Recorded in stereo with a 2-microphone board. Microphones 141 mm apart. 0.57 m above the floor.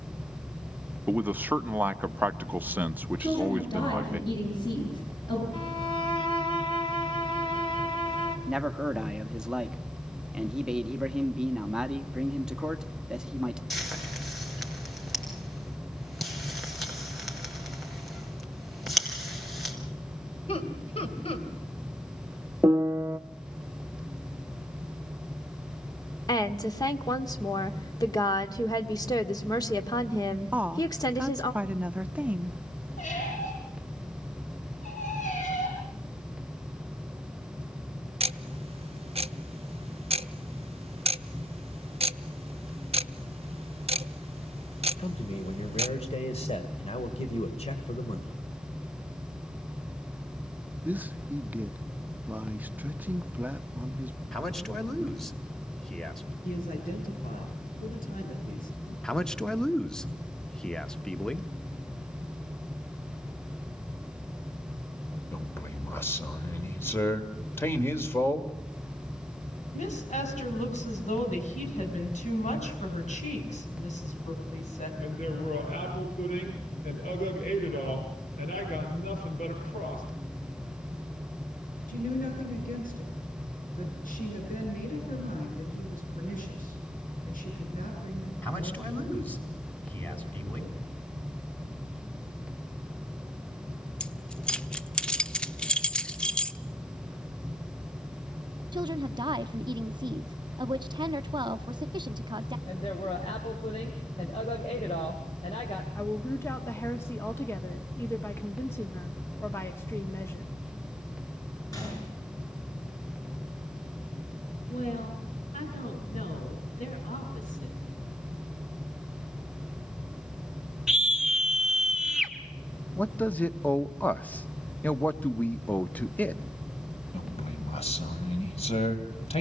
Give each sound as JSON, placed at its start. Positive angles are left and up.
{"t": 1.1, "sound": "a man speaking", "side_deg": -10, "distance_m": 0.6}
{"t": 3.2, "sound": "a woman speaking", "side_deg": 30, "distance_m": 9.5}
{"t": 5.5, "sound": "a violin", "side_deg": 40, "distance_m": 2.5}
{"t": 8.5, "sound": "a man speaking", "side_deg": -5, "distance_m": 1.0}
{"t": 13.7, "sound": "frying", "side_deg": 0, "distance_m": 4.0}
{"t": 20.5, "sound": "laughter", "side_deg": 45, "distance_m": 3.0}
{"t": 22.6, "sound": "a piano", "side_deg": -15, "distance_m": 0.9}
{"t": 26.3, "sound": "a woman speaking", "side_deg": 30, "distance_m": 1.3}
{"t": 30.5, "sound": "a woman speaking", "side_deg": -10, "distance_m": 0.6}
{"t": 33.0, "sound": "a squeak", "side_deg": 60, "distance_m": 9.5}
{"t": 38.2, "sound": "ticking", "side_deg": -45, "distance_m": 0.5}
{"t": 45.0, "sound": "a man speaking", "side_deg": 50, "distance_m": 2.0}
{"t": 50.8, "sound": "a man speaking", "side_deg": -10, "distance_m": 0.6}
{"t": 54.3, "sound": "a man speaking", "side_deg": 5, "distance_m": 2.0}
{"t": 56.4, "sound": "a man speaking", "side_deg": 75, "distance_m": 8.0}
{"t": 59.0, "sound": "a man speaking", "side_deg": 5, "distance_m": 0.9}
{"t": 65.3, "sound": "a man speaking", "side_deg": 15, "distance_m": 2.0}
{"t": 69.7, "sound": "a woman speaking", "side_deg": 55, "distance_m": 5.5}
{"t": 75.0, "sound": "a man speaking", "side_deg": 70, "distance_m": 8.5}
{"t": 81.9, "sound": "a woman speaking", "side_deg": 75, "distance_m": 8.0}
{"t": 88.4, "sound": "a man speaking", "side_deg": 10, "distance_m": 5.0}
{"t": 94.0, "sound": "keys jangling", "side_deg": 5, "distance_m": 0.6}
{"t": 98.7, "sound": "a woman speaking", "side_deg": -30, "distance_m": 0.8}
{"t": 102.7, "sound": "a man speaking", "side_deg": 45, "distance_m": 2.5}
{"t": 106.0, "sound": "a woman speaking", "side_deg": 20, "distance_m": 1.1}
{"t": 111.7, "sound": "a gunshot", "side_deg": 25, "distance_m": 9.0}
{"t": 114.7, "sound": "a woman speaking", "side_deg": 60, "distance_m": 6.5}
{"t": 120.9, "sound": "a scream", "side_deg": 0, "distance_m": 1.0}
{"t": 123.0, "sound": "a man speaking", "side_deg": 10, "distance_m": 0.6}
{"t": 127.1, "sound": "a man speaking", "side_deg": 50, "distance_m": 3.0}